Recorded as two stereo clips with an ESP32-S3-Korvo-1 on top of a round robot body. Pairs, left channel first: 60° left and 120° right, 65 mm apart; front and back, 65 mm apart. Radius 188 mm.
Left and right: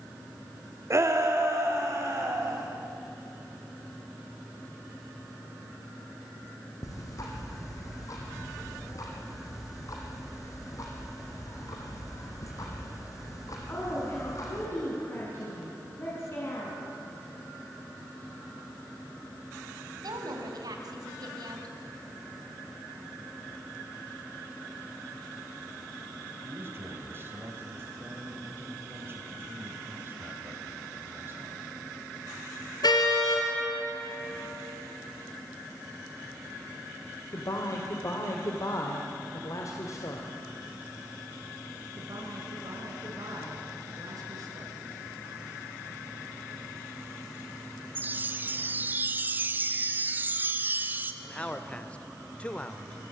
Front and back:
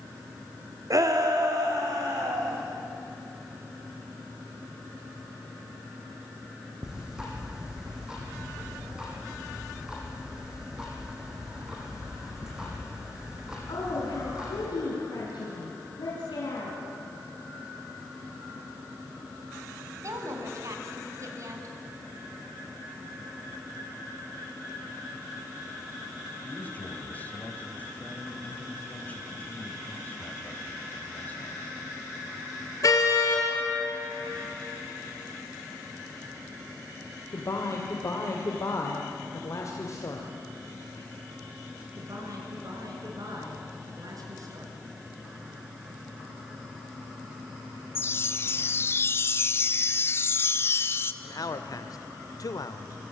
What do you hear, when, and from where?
0.9 s a shout: 160° right, 1.7 m; by 2.6 s 165° right, 3 m
6.8 s ticking: 100° left, 4.5 m
13.7 s a woman speaking: 5° left, 5 m
20.0 s a woman speaking: 140° right, 4 m
26.4 s a man speaking: 65° right, 3 m
32.8 s a car horn: 40° left, 4.5 m
37.3 s a man speaking: 30° left, 2.5 m
42.0 s a man speaking: 150° right, 6 m
48.0 s a chime: 55° right, 0.5 m
51.2 s a man speaking: 10° right, 1.5 m